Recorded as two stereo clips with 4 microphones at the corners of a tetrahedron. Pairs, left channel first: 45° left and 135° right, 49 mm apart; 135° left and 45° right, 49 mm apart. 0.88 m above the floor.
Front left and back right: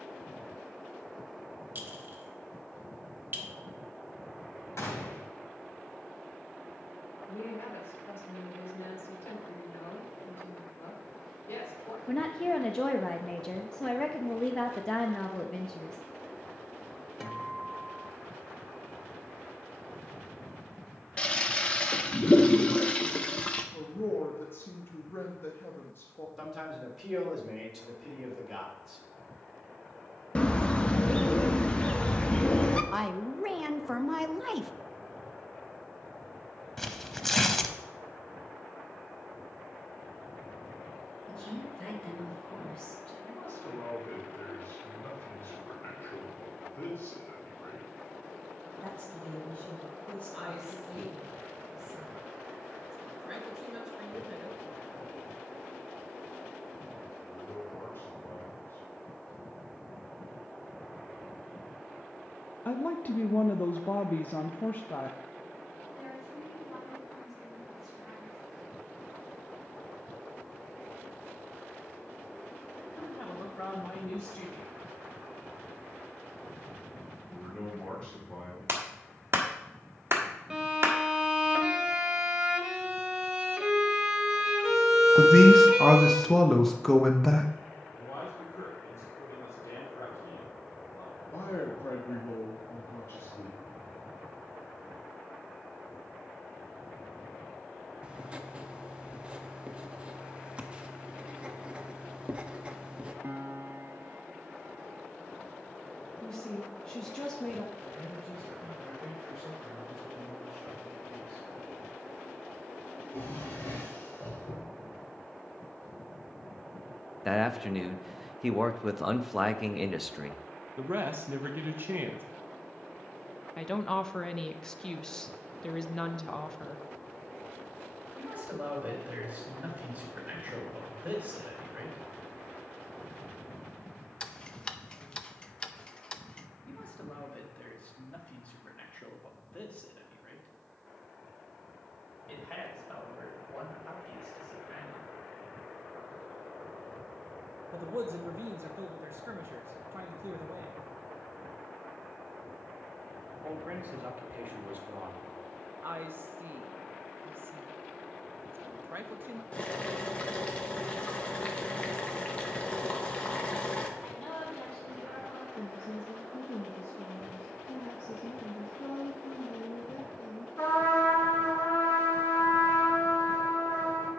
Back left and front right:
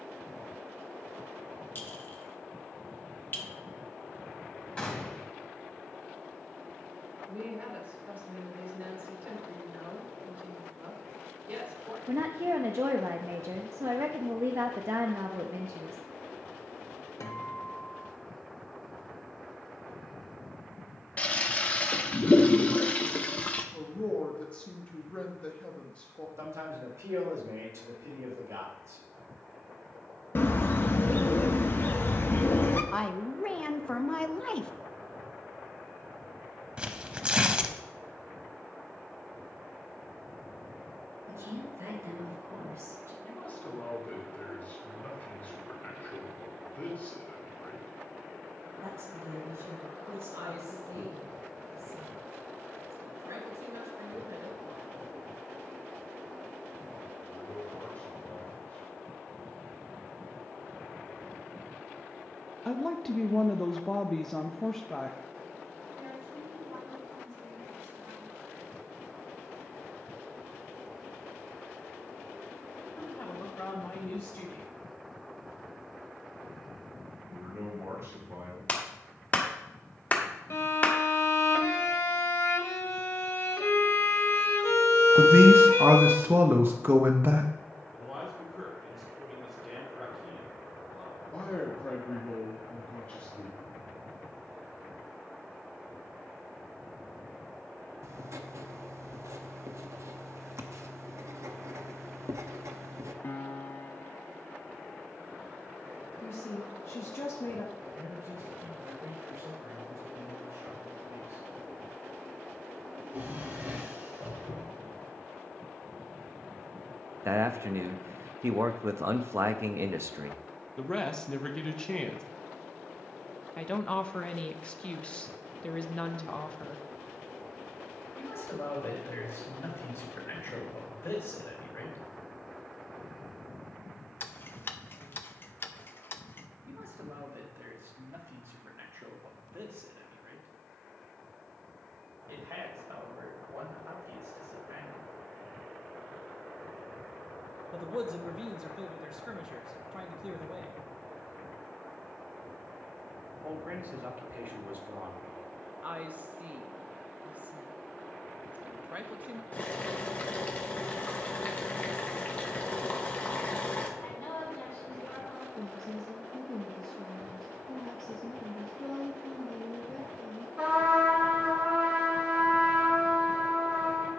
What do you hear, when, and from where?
1.8 s a clink: straight behind, 1.2 m
4.8 s a gunshot: 65° left, 2.5 m
7.3 s a woman speaking: 10° left, 2 m
12.1 s a woman speaking: 30° right, 0.6 m
17.2 s a guitar: 140° left, 1.0 m
21.2 s a toilet flushing: 95° left, 0.7 m
23.7 s a woman speaking: 75° left, 1.2 m
26.4 s a man speaking: 45° right, 3 m
30.4 s a bird: 110° left, 0.6 m
32.9 s a woman speaking: 150° left, 0.5 m
36.8 s tearing paper: 25° right, 0.7 m
41.3 s a woman speaking: 30° right, 3.5 m
43.2 s a man speaking: 80° left, 2.5 m
48.8 s a woman speaking: 20° right, 4.5 m
50.3 s a woman speaking: 55° right, 5 m
57.2 s a man speaking: 85° left, 3.5 m
62.6 s a woman speaking: 55° left, 0.6 m
66.0 s a woman speaking: 45° right, 3.5 m
73.0 s a woman speaking: 80° left, 2.5 m
77.3 s a man speaking: 25° right, 3 m
78.7 s a clap: 170° right, 1.4 m
80.5 s a violin: 150° left, 1.1 m
85.2 s a man speaking: 40° right, 0.7 m
87.9 s a man speaking: 40° left, 2.5 m
91.3 s a man speaking: 75° left, 1.5 m
98.0 s writing: 70° right, 0.7 m
103.2 s a piano: straight behind, 0.7 m
106.2 s a woman speaking: 120° left, 1.3 m
107.8 s a man speaking: 35° right, 4 m
113.0 s a drawer: straight ahead, 4.5 m
117.2 s a man speaking: 50° right, 0.6 m
120.8 s a man speaking: 155° right, 0.9 m
123.6 s a woman speaking: 110° left, 0.6 m
128.2 s a man speaking: 170° left, 3 m
134.2 s ticking: 110° left, 0.5 m
136.7 s a man speaking: 15° right, 1.7 m
142.3 s a man speaking: 30° right, 4 m
147.7 s a man speaking: 120° right, 0.8 m
153.4 s a man speaking: 90° right, 1.7 m
155.8 s a woman speaking: 100° right, 0.8 m
159.5 s boiling: 95° left, 1.1 m
164.0 s a woman speaking: 115° left, 3 m
165.6 s a woman speaking: 55° left, 1.1 m
170.6 s a trumpet: 15° left, 3 m